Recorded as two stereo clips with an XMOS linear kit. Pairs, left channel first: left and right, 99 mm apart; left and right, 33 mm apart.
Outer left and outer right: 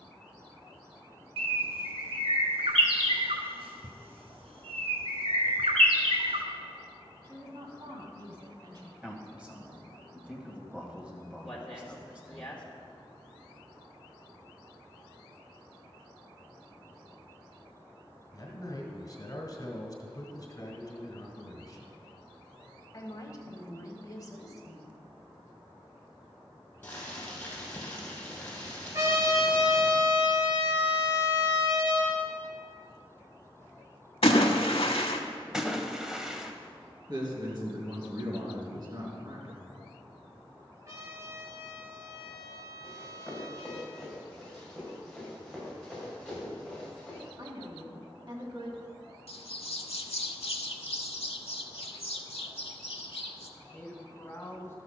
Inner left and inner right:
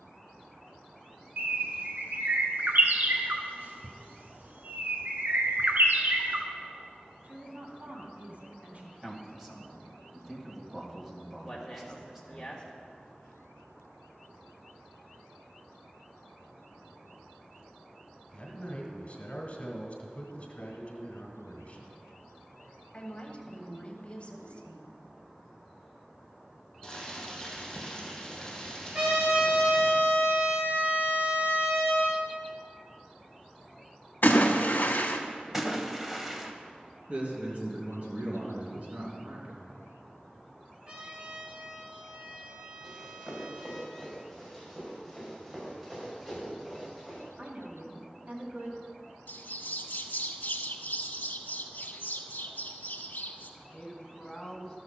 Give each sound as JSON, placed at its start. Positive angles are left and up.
{"t": 1.4, "sound": "a bird", "side_deg": -85, "distance_m": 1.0}
{"t": 7.2, "sound": "a woman speaking", "side_deg": -50, "distance_m": 2.5}
{"t": 9.0, "sound": "a man speaking", "side_deg": -10, "distance_m": 1.8}
{"t": 11.4, "sound": "a man speaking", "side_deg": 10, "distance_m": 1.5}
{"t": 18.3, "sound": "a man speaking", "side_deg": 45, "distance_m": 1.8}
{"t": 22.9, "sound": "a woman speaking", "side_deg": 40, "distance_m": 1.4}
{"t": 26.8, "sound": "boiling", "side_deg": 15, "distance_m": 2.5}
{"t": 28.9, "sound": "a trumpet", "side_deg": -30, "distance_m": 2.5}
{"t": 34.2, "sound": "a splash", "side_deg": 75, "distance_m": 0.9}
{"t": 35.5, "sound": "a splash", "side_deg": -5, "distance_m": 0.9}
{"t": 37.1, "sound": "a man speaking", "side_deg": -45, "distance_m": 2.5}
{"t": 40.9, "sound": "a trumpet", "side_deg": -35, "distance_m": 1.6}
{"t": 42.8, "sound": "running footsteps", "side_deg": 5, "distance_m": 4.0}
{"t": 47.4, "sound": "a woman speaking", "side_deg": -55, "distance_m": 2.0}
{"t": 49.3, "sound": "a bird", "side_deg": 80, "distance_m": 0.6}
{"t": 53.6, "sound": "a man speaking", "side_deg": 20, "distance_m": 2.5}